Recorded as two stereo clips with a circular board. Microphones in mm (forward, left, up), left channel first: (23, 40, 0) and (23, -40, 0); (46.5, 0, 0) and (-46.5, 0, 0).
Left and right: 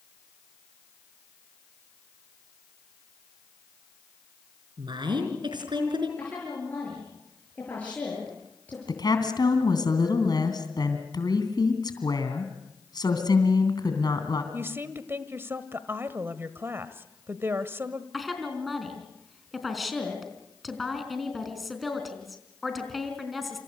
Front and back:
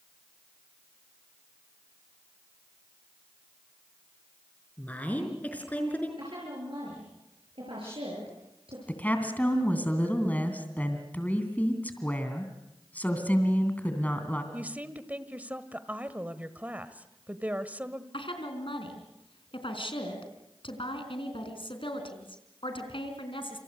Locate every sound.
4.8 s a woman speaking: 75° right, 4.5 m
6.2 s a woman speaking: 160° left, 6.5 m
8.9 s a woman speaking: 70° left, 3 m
14.5 s a woman speaking: 120° right, 1.2 m
18.1 s a woman speaking: straight ahead, 4 m